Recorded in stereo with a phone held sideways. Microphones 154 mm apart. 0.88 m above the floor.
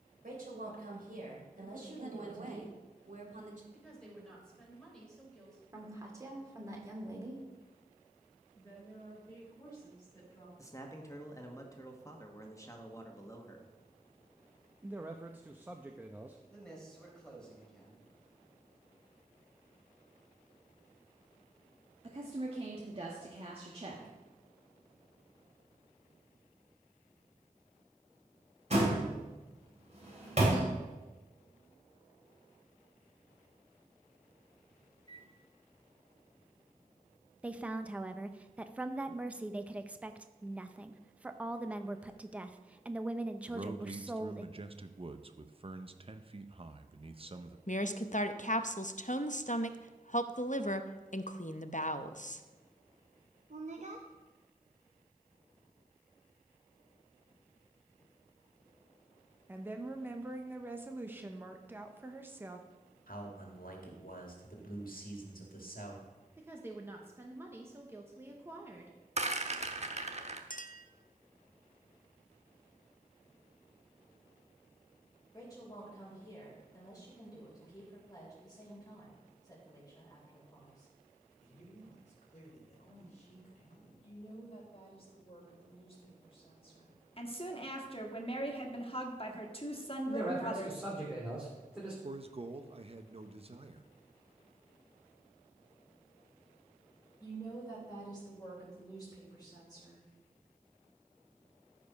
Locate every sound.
0.2 s a woman speaking: 65° right (ahead or behind), 3.5 m
1.6 s a woman speaking: 55° right (ahead or behind), 2.5 m
3.7 s a woman speaking: 5° left (ahead or behind), 4.5 m
5.7 s a woman speaking: 20° right (ahead or behind), 2.5 m
8.5 s a woman speaking: 15° left (ahead or behind), 3.5 m
10.6 s a man speaking: 20° left (ahead or behind), 1.6 m
14.8 s a man speaking: 10° right (ahead or behind), 0.6 m
16.5 s a man speaking: 5° left (ahead or behind), 4 m
22.0 s a woman speaking: 35° right (ahead or behind), 1.6 m
28.7 s a door slam: 45° right (ahead or behind), 3.5 m
35.1 s a microwave: 45° right (ahead or behind), 2.5 m
37.4 s a woman speaking: 10° right (ahead or behind), 0.6 m
43.5 s a man speaking: 35° right (ahead or behind), 0.7 m
47.7 s a woman speaking: 55° left (ahead or behind), 0.6 m
53.5 s a woman speaking: 50° right (ahead or behind), 0.7 m
59.5 s a woman speaking: 15° right (ahead or behind), 0.9 m
63.1 s a man speaking: 70° left (ahead or behind), 2 m
66.4 s a woman speaking: 15° right (ahead or behind), 1.0 m
69.2 s a rattle: 45° right (ahead or behind), 0.8 m
70.5 s a clink: 60° left (ahead or behind), 0.7 m
75.3 s a woman speaking: 20° left (ahead or behind), 4 m
81.4 s a man speaking: 50° left (ahead or behind), 4 m
84.0 s a woman speaking: 40° left (ahead or behind), 4.5 m
87.2 s a woman speaking: 40° left (ahead or behind), 1.6 m
90.1 s a man speaking: 5° right (ahead or behind), 2.5 m
92.0 s a man speaking: 40° right (ahead or behind), 0.8 m
97.2 s a woman speaking: 25° left (ahead or behind), 4 m